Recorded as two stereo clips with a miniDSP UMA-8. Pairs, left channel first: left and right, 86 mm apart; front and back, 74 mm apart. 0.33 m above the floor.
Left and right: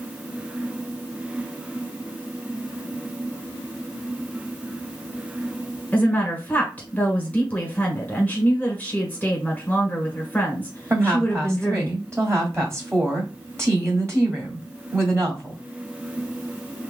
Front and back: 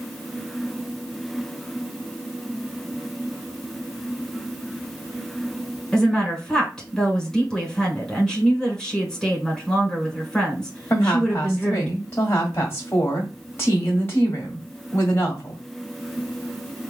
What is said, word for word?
As a matter of fact, Belle was deeply offended, and she knew that if she had stayed much longer with her friends, From she half would have past been driven three till half past four, tea in the tea room, with a novel.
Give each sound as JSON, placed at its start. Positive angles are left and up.
{"t": 5.9, "sound": "a woman speaking", "azimuth_deg": 60, "distance_m": 1.3}
{"t": 10.9, "sound": "a woman speaking", "azimuth_deg": -45, "distance_m": 1.9}